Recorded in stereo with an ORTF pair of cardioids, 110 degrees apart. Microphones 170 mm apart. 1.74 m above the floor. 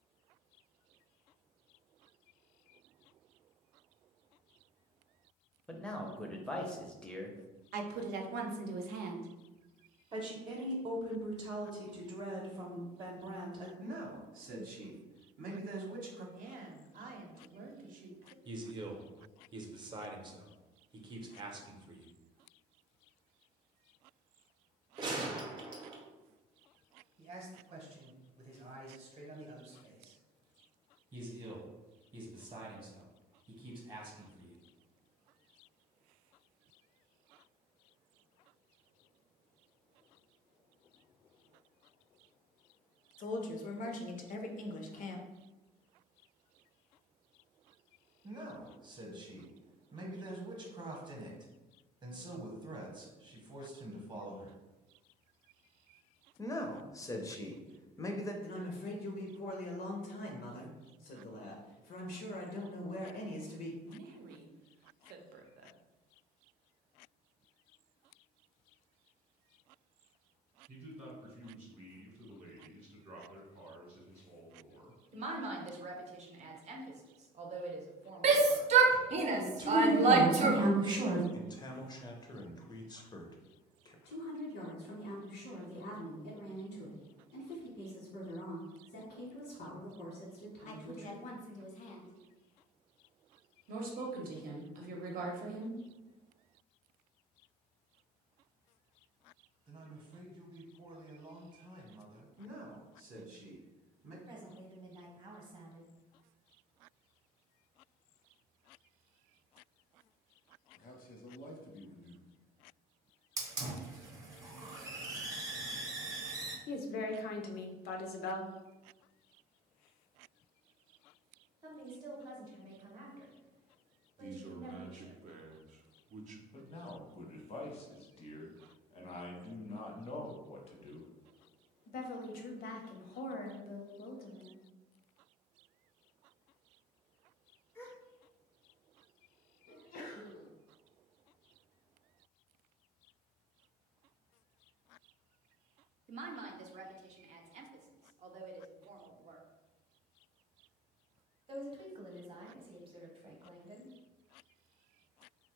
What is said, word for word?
But now good advice is, dear. I put it at once into his hand. Had she any open brutality to dread from Van Brandt? No, said she. Maybe there's witchcraft. Yeah, I am to learn to shoot. He's ill. He's beside himself. He keeps asking for you. He asked the question with his eyes straight on the other's face. He's ill. He's beside himself. He keeps asking for you. Soldiers were marching into every English camp. No, said she. Maybe there's witchcraft in it. And so with threats, she forced him to follow her. No, said she. Maybe that... Then I'm afraid you'll be poorly a long time, Mother, said the lad. For I'm sure I don't know where any is to be... Mary, said Bertha. He did not refuse leave to the ladies to drop their cards in his hall door. In my mind, this repetition adds emphasis, although it is a form of... Mister Penis, I'd like to... Embouchure. In tam o' shanter and tweed skirt. Two hundred yards from the embouchure of the avenue, it ran into it. And fifty paces further on, Zeb came to a spot where the horse had stood tied. I put it at once into his hand. Nor spoken to him of your regard for him? Then I'm afraid you'll be poorly a long time, Mother. No, said she. Ma Presently the midnight hour sounded. Perhaps he has a life to be renewed. He is very kind to me, thought Isabel. Something still pleasanter may come after. These are magic bears, which, but now, good advice is, dear, and I do not know what to do. Beverly drew back in horror and bewilderment. In my mind, this repetition adds emphasis, although it is a formal work. There was a twinkle in his eye as he observed Frank Langdon.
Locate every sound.
5.7 s a man speaking: 5° left, 0.6 m
7.7 s a woman speaking: 70° right, 0.6 m
10.1 s a woman speaking: 30° right, 0.7 m
13.8 s a man speaking: 55° right, 0.8 m
16.3 s a woman speaking: 50° right, 0.7 m
18.4 s a man speaking: 25° right, 0.6 m
25.0 s a gunshot: 25° right, 0.6 m
27.2 s a man speaking: 35° right, 0.8 m
31.1 s a man speaking: 25° right, 0.9 m
43.2 s a woman speaking: 55° left, 0.5 m
48.2 s a man speaking: 25° right, 0.9 m
56.4 s a man speaking: 20° left, 0.5 m
58.4 s a man speaking: 60° left, 0.6 m
63.8 s a woman speaking: 65° right, 0.6 m
70.7 s a man speaking: 40° right, 0.9 m
75.1 s a woman speaking: 40° right, 0.8 m
78.2 s a shout: 40° right, 0.6 m
79.6 s a woman speaking: 25° right, 0.9 m
81.3 s a man speaking: 25° left, 0.5 m
84.0 s a woman speaking: 70° left, 0.9 m
90.7 s a woman speaking: 50° left, 0.7 m
93.7 s a woman speaking: 55° right, 0.7 m
99.7 s a man speaking: 25° right, 0.9 m
102.4 s a man speaking: 45° right, 0.8 m
104.3 s a woman speaking: 30° right, 0.9 m
110.8 s a man speaking: 55° left, 0.8 m
113.4 s a hiss: 20° right, 0.7 m
116.7 s a woman speaking: 65° left, 0.5 m
121.6 s a woman speaking: 25° right, 0.8 m
124.2 s a man speaking: 45° right, 0.5 m
126.5 s a man speaking: 40° left, 0.7 m
131.9 s a woman speaking: 65° left, 0.7 m
137.8 s a gasp: 10° left, 0.5 m
139.7 s a sneeze: 60° left, 0.8 m
146.1 s a woman speaking: 45° right, 0.6 m
151.5 s a woman speaking: 30° right, 0.9 m